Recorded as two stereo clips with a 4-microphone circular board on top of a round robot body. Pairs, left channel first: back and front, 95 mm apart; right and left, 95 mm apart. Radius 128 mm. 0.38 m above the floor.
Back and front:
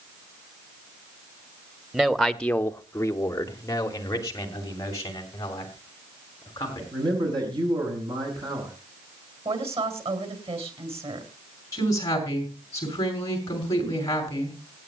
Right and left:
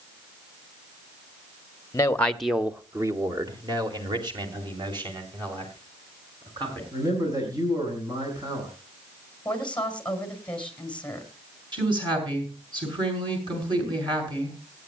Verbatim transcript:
No ideal reward, no enrichment of emotion and intellect of company. Remember that you are in my power. Pour the sauce over the fish and serve. She was happy, supremely, completely happy.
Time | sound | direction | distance
1.9 | a man speaking | 70° right | 1.0 m
6.9 | a man speaking | 40° left | 5 m
9.4 | a woman speaking | 15° right | 4.5 m
11.7 | a woman speaking | 125° left | 5.5 m